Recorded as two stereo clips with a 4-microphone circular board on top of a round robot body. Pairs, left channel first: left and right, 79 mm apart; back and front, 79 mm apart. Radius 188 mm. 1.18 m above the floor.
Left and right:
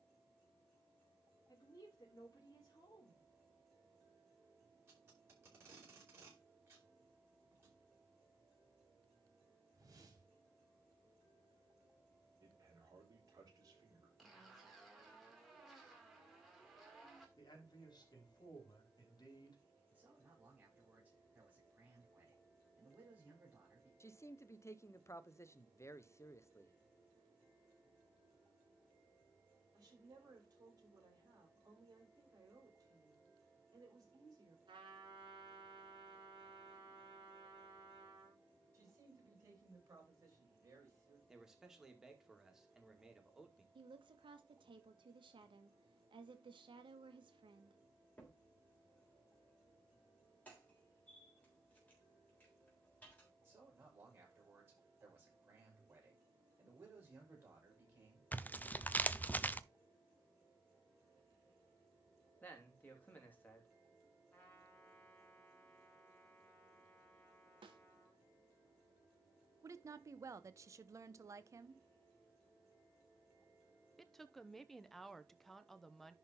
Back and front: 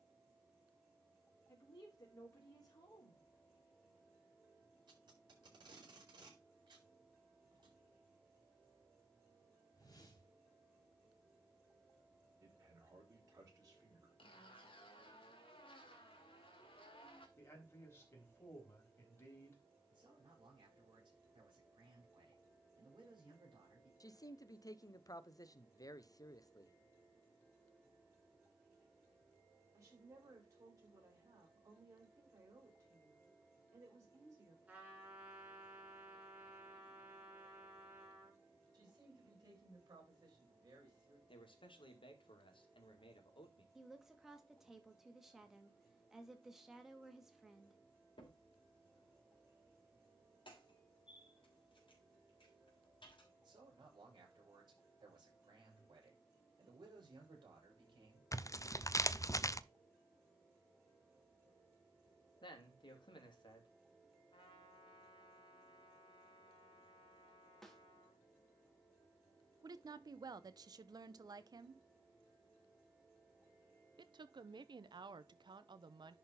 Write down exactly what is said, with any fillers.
I believe that nobody is home. It had hardly touched his finger. The envious informer, indeed. So, not long afterwards, there was a grand wedding, and the widow's younger daughter... She seemed to be taking the proposition very seriously. I should never have told you what I have, only I think I owe it to you, and it was easier. She seemed to be taking the proposition very seriously. They were specially baked for us, and were made of oatmeal. He looks across the table to the shadow, as if the shadow were his friend. So, not long afterwards, there was a grand wedding, and the widow's younger daughter became... Then Theoclymenus said, would it not be well that she should learn to like him? It took him maybe an hour to count all the money.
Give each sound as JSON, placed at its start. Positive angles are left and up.
{"t": 1.5, "sound": "a woman speaking", "azimuth_deg": 135, "distance_m": 3.0}
{"t": 4.9, "sound": "tape being pulled", "azimuth_deg": -30, "distance_m": 5.0}
{"t": 9.7, "sound": "a whoosh", "azimuth_deg": -135, "distance_m": 1.9}
{"t": 12.4, "sound": "a man speaking", "azimuth_deg": -45, "distance_m": 5.0}
{"t": 14.2, "sound": "a zipper", "azimuth_deg": 180, "distance_m": 1.8}
{"t": 17.4, "sound": "a man speaking", "azimuth_deg": 125, "distance_m": 4.0}
{"t": 19.9, "sound": "a man speaking", "azimuth_deg": -20, "distance_m": 4.5}
{"t": 24.0, "sound": "a man speaking", "azimuth_deg": 140, "distance_m": 0.9}
{"t": 29.7, "sound": "a woman speaking", "azimuth_deg": -45, "distance_m": 5.5}
{"t": 34.7, "sound": "a trumpet", "azimuth_deg": -70, "distance_m": 3.5}
{"t": 38.7, "sound": "a man speaking", "azimuth_deg": -40, "distance_m": 5.5}
{"t": 41.3, "sound": "a man speaking", "azimuth_deg": -175, "distance_m": 2.0}
{"t": 43.8, "sound": "a woman speaking", "azimuth_deg": -85, "distance_m": 1.7}
{"t": 48.2, "sound": "a crack", "azimuth_deg": 160, "distance_m": 3.5}
{"t": 53.4, "sound": "a man speaking", "azimuth_deg": -30, "distance_m": 5.5}
{"t": 58.3, "sound": "tearing paper", "azimuth_deg": 150, "distance_m": 0.8}
{"t": 62.4, "sound": "a man speaking", "azimuth_deg": 155, "distance_m": 3.0}
{"t": 64.3, "sound": "a trumpet", "azimuth_deg": 160, "distance_m": 1.6}
{"t": 67.6, "sound": "a snare drum", "azimuth_deg": -95, "distance_m": 0.8}
{"t": 69.6, "sound": "a woman speaking", "azimuth_deg": -40, "distance_m": 0.8}
{"t": 74.0, "sound": "a woman speaking", "azimuth_deg": 5, "distance_m": 1.0}